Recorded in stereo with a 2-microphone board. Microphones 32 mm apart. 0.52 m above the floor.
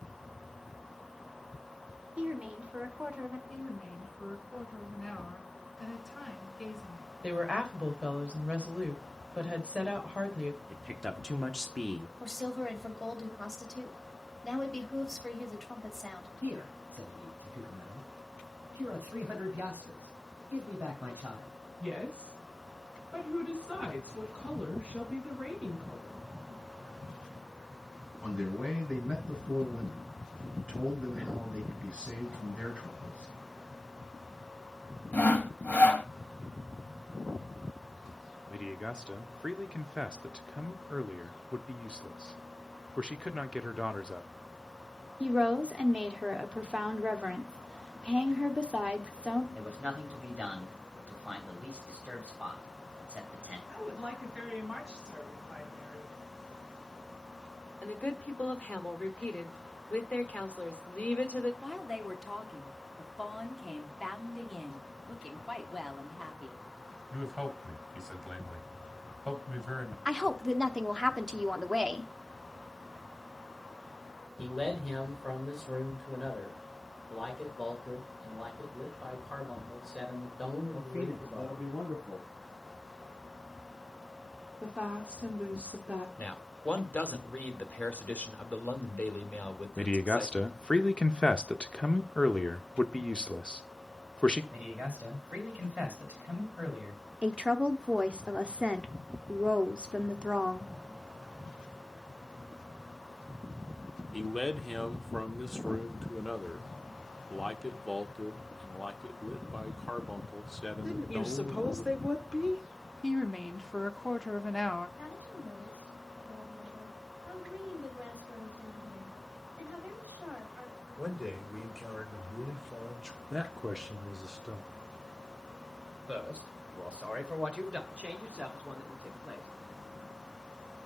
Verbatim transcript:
He remained for a quarter of an he remained for a quarter of an hour at a time, gazing. They were affable fellows and resolute, but had set out hardly. They picked up too much speed. For silver and for gold do prostitute. Now it behooves for you the trumpet sound. Here, said he to the man. Here are three hundred piastres. Give me back my child. Yes? But who decides what color shall be the reigning color? On their way, they met the four women and told them how they could be saved from their troubles. Lady Augusta freely confessed that to come earlier would be useless, for she could not get her daughters up. He rose and made her a profound reverence, paying her besides so... There was nothing to be done but to find the least disturbed spot and set the tent. I would like it very much, sir, replied Mary. And the good people of Hamel repeated with their counselors, leave it to the... While they were talking, the fawn came bounding in, looking quite well and happy. You have helped me, he said lamely. Helped me very much. I hope that nothing will happen to you on the way. He led him from this room to another, like it vaulted and like it lit by carbuncle set in the dome of the roof above. That would be wonderful. The fast and loose of that. Now, one doesn't read the Paris edition of the London Daily Mail with... Lady Augusta freely confessed that to come earlier would be useless, for she... Lady Augusta freely confessed that to come earlier... A troubled voice of assent rose from the throng. He led him from this room to another, like it vaulted and like it lit by carbuncle set in the dome. You suppose they would be? He remained for a quarter of an hour. How green the grass grows in here, and how very sharp are... One day we encountered a newly fallen tree. That question was a stone. First, you are sorry for what you've done. Change yourself is one that will take place.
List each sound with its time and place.
2.2 s a woman speaking: 40° right (ahead or behind), 1.4 m
3.5 s a woman speaking: 5° left (ahead or behind), 4.5 m
7.2 s a woman speaking: 30° right (ahead or behind), 2 m
10.7 s a man speaking: 5° left (ahead or behind), 0.8 m
12.2 s a woman speaking: 5° left (ahead or behind), 2.5 m
16.4 s a man speaking: 65° right (ahead or behind), 2.5 m
21.8 s a woman speaking: 40° right (ahead or behind), 5.5 m
28.2 s a man speaking: 40° right (ahead or behind), 5.5 m
35.1 s sawing: 55° left (ahead or behind), 0.8 m
38.5 s a man speaking: 25° right (ahead or behind), 0.7 m
45.2 s a woman speaking: 35° right (ahead or behind), 1.2 m
49.5 s a man speaking: 40° right (ahead or behind), 3 m
53.7 s a woman speaking: 25° right (ahead or behind), 4.5 m
57.8 s a woman speaking: 45° left (ahead or behind), 1.2 m
61.6 s a woman speaking: 15° right (ahead or behind), 1.3 m
67.1 s a man speaking: 15° left (ahead or behind), 3 m
70.0 s a woman speaking: 20° right (ahead or behind), 0.8 m
74.4 s a man speaking: centre (ahead or behind), 1.8 m
80.7 s a man speaking: 50° right (ahead or behind), 3.5 m
84.6 s a woman speaking: 40° right (ahead or behind), 1.2 m
86.2 s a man speaking: 50° left (ahead or behind), 1.3 m
89.8 s a man speaking: 30° left (ahead or behind), 0.8 m
94.5 s a man speaking: 50° right (ahead or behind), 3.5 m
97.2 s a woman speaking: 30° right (ahead or behind), 0.7 m
104.1 s a man speaking: 15° left (ahead or behind), 0.9 m
110.8 s a woman speaking: 20° right (ahead or behind), 1.3 m
113.0 s a woman speaking: 20° left (ahead or behind), 0.9 m
115.0 s a woman speaking: 55° right (ahead or behind), 3.5 m
121.0 s a man speaking: 10° right (ahead or behind), 2 m
123.3 s a man speaking: 15° right (ahead or behind), 0.9 m
126.1 s a man speaking: 35° right (ahead or behind), 1.7 m
127.9 s a man speaking: 40° right (ahead or behind), 1.7 m